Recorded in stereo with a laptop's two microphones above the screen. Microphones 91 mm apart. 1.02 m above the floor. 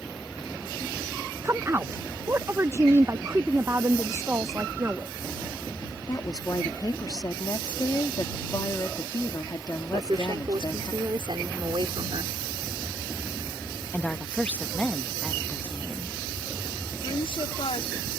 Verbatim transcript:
Come out. Whatever do you mean by creeping about into the stalls like Earwig? That was why the paper said next day that the fire at the fever had done less damage than her. Sending him away from her. And are the first of men, added her.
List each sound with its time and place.
1.4 s a woman speaking: 30° right (ahead or behind)
6.1 s a woman speaking: 45° left (ahead or behind)
9.9 s a woman speaking: 65° right (ahead or behind)
13.9 s a woman speaking: 15° left (ahead or behind)
17.0 s a woman speaking: 75° left (ahead or behind)